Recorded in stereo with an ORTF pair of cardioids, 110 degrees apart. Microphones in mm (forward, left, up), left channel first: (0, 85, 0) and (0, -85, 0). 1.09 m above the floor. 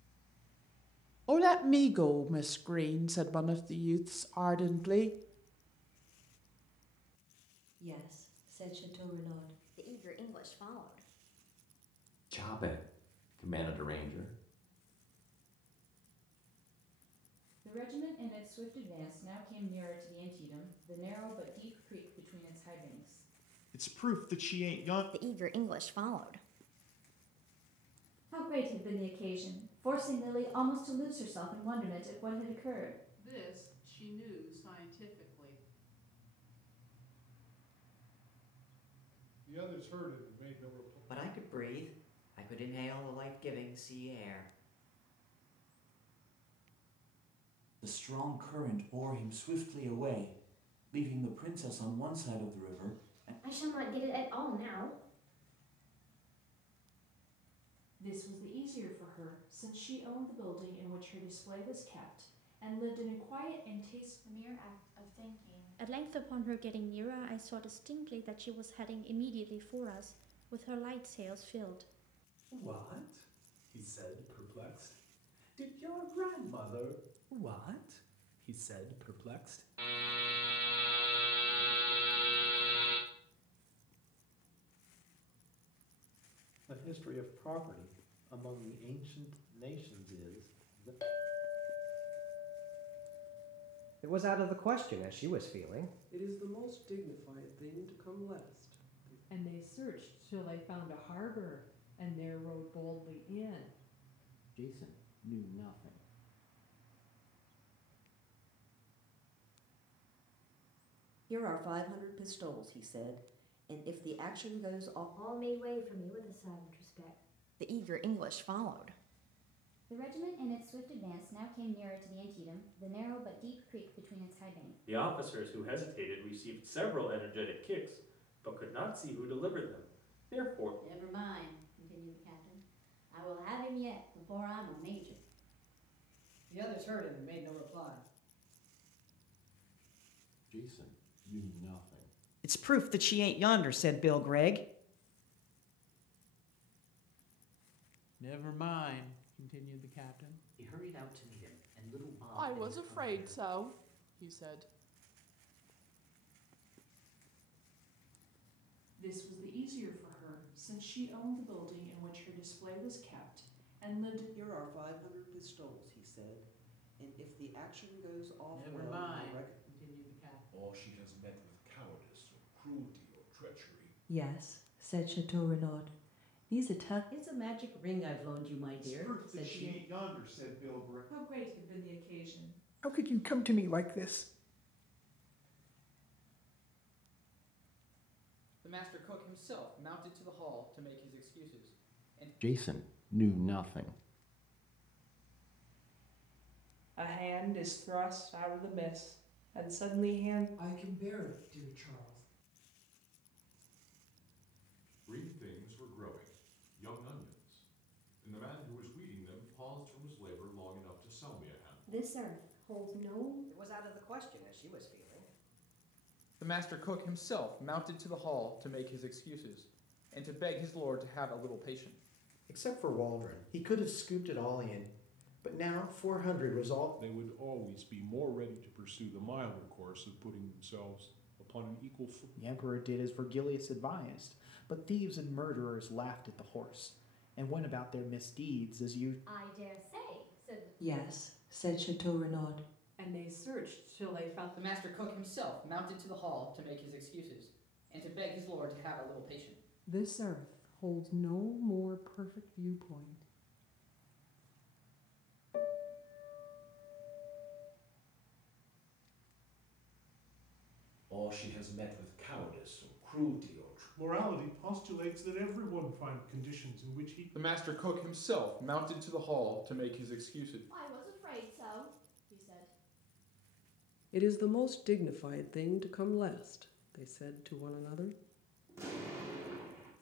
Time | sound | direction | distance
1.3 | a woman speaking | straight ahead | 0.6 m
7.8 | a woman speaking | 35° right | 2.0 m
9.8 | a woman speaking | 55° left | 1.2 m
12.3 | a man speaking | 30° left | 1.5 m
17.6 | a woman speaking | 20° right | 1.7 m
23.7 | a man speaking | 45° left | 0.7 m
25.1 | a woman speaking | 50° right | 0.5 m
28.3 | a woman speaking | 15° right | 1.5 m
33.2 | a woman speaking | 10° left | 3 m
39.5 | a man speaking | 35° right | 2.5 m
41.1 | a man speaking | 60° left | 1.2 m
47.8 | a man speaking | 60° right | 1.7 m
53.4 | a woman speaking | 10° right | 5 m
58.0 | a woman speaking | 30° right | 2 m
64.2 | a woman speaking | 15° left | 2.5 m
65.8 | a woman speaking | 50° right | 0.7 m
72.5 | a man speaking | 15° right | 3.5 m
77.3 | a man speaking | 70° right | 0.9 m
79.8 | a buzzer | 20° right | 3 m
86.7 | a man speaking | 5° left | 1.8 m
91.0 | a clink | 20° left | 1.4 m
94.0 | a man speaking | 60° right | 0.6 m
96.1 | a woman speaking | 20° right | 1.9 m
99.3 | a woman speaking | 45° left | 0.9 m
104.6 | a man speaking | 50° left | 0.8 m
111.3 | a woman speaking | 25° right | 1.1 m
115.2 | a woman speaking | 10° left | 3 m
117.6 | a woman speaking | 60° right | 0.7 m
119.9 | a woman speaking | 15° right | 1.1 m
124.9 | a man speaking | 10° right | 3 m
130.8 | a woman speaking | 65° right | 1.5 m
136.5 | a man speaking | 55° right | 2.5 m
140.5 | a man speaking | 30° left | 1.6 m
142.4 | a man speaking | 60° left | 0.5 m
148.2 | a woman speaking | 55° left | 0.7 m
150.6 | a man speaking | 10° right | 3.5 m
152.3 | a woman speaking | 25° right | 0.6 m
159.0 | a woman speaking | 60° right | 2 m
164.3 | a woman speaking | 35° right | 1.7 m
168.5 | a woman speaking | 5° left | 4.5 m
170.5 | a man speaking | 60° right | 2 m
174.1 | a woman speaking | 10° left | 0.7 m
177.1 | a woman speaking | 5° right | 1.4 m
178.8 | a man speaking | 25° right | 2.5 m
181.1 | a woman speaking | 50° right | 2 m
182.8 | a man speaking | 10° left | 0.7 m
188.6 | a man speaking | 25° right | 1.5 m
192.4 | a man speaking | 10° left | 0.5 m
197.0 | a woman speaking | 40° right | 1.5 m
200.6 | a woman speaking | straight ahead | 5 m
205.1 | a man speaking | 15° left | 3 m
211.9 | a woman speaking | 40° right | 1.9 m
213.5 | a man speaking | 30° right | 1.7 m
216.4 | a man speaking | 20° left | 0.9 m
222.5 | a man speaking | 50° left | 1.3 m
227.0 | a man speaking | 50° right | 1.1 m
232.4 | a man speaking | 30° left | 0.9 m
239.3 | a woman speaking | 5° right | 4.5 m
240.8 | a woman speaking | 25° left | 1.5 m
243.0 | a woman speaking | 15° right | 2.5 m
244.6 | a man speaking | 30° right | 3 m
249.9 | a woman speaking | 25° left | 0.7 m
255.5 | a piano | 65° left | 0.7 m
261.1 | a man speaking | 50° right | 3.5 m
264.0 | a man speaking | 65° right | 1.9 m
267.4 | a man speaking | 25° right | 1.4 m
270.7 | a woman speaking | 30° right | 1.3 m
274.1 | a woman speaking | 70° left | 0.7 m
278.7 | an explosion | 15° right | 2.0 m